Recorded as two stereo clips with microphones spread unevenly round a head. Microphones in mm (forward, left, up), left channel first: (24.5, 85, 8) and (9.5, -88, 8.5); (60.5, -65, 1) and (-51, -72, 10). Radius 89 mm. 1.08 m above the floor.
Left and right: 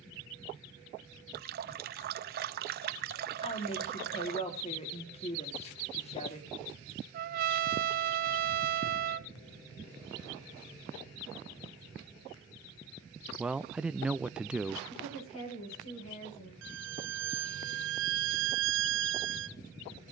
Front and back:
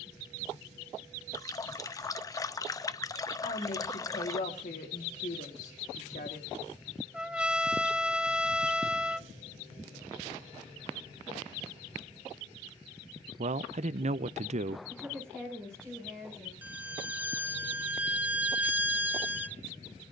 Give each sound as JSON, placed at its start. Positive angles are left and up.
{"t": 1.3, "sound": "a running tap", "azimuth_deg": -60, "distance_m": 0.7}
{"t": 3.4, "sound": "a woman speaking", "azimuth_deg": 30, "distance_m": 2.5}
{"t": 7.1, "sound": "a trumpet", "azimuth_deg": -95, "distance_m": 0.9}
{"t": 13.4, "sound": "a man speaking", "azimuth_deg": 180, "distance_m": 0.5}
{"t": 14.9, "sound": "a woman speaking", "azimuth_deg": 100, "distance_m": 9.0}
{"t": 16.6, "sound": "a violin", "azimuth_deg": -100, "distance_m": 1.1}